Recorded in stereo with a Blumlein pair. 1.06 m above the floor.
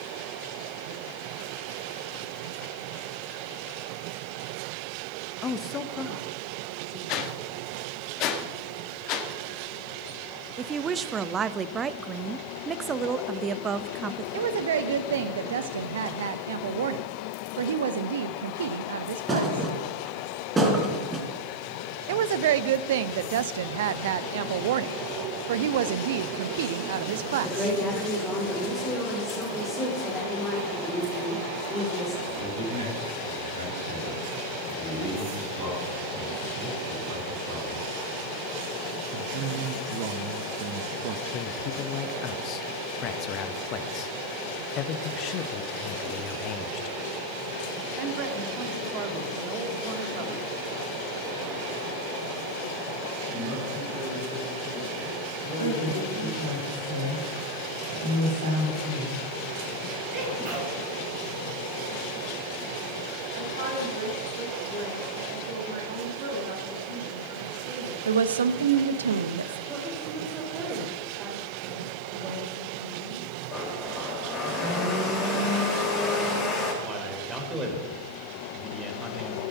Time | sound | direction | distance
5.4 | a man speaking | 20° left | 0.6 m
7.1 | a whoosh | 40° left | 1.5 m
10.6 | a woman speaking | 25° right | 0.7 m
14.3 | a woman speaking | 60° right | 0.6 m
19.3 | a thud | 15° right | 3 m
22.1 | a woman speaking | 55° right | 0.6 m
27.3 | a woman speaking | 10° left | 4 m
32.2 | a man speaking | 70° right | 7 m
39.1 | a man speaking | 45° right | 1.0 m
41.3 | a man speaking | 35° left | 0.9 m
48.0 | a man speaking | 40° right | 2 m
53.3 | a man speaking | 20° right | 5.5 m
55.6 | a woman speaking | 70° right | 7 m
60.1 | a sneeze | 40° right | 4.5 m
63.4 | a woman speaking | 55° right | 5.5 m
68.0 | a woman speaking | 70° right | 0.8 m
69.7 | a woman speaking | 25° right | 3.5 m
73.5 | a blender | 25° left | 5.5 m
76.8 | a man speaking | 15° right | 3.5 m